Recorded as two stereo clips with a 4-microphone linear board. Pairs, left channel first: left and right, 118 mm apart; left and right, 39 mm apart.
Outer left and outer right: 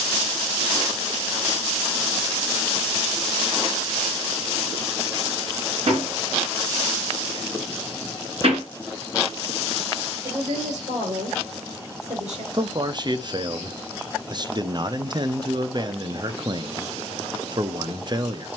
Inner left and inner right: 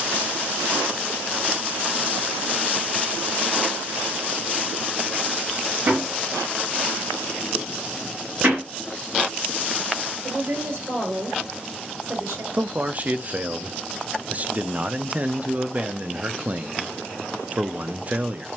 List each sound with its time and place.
5.9 s hammering: 60° right (ahead or behind), 2.5 m
10.2 s a woman speaking: 80° right, 3 m
12.5 s a man speaking: 40° right (ahead or behind), 0.5 m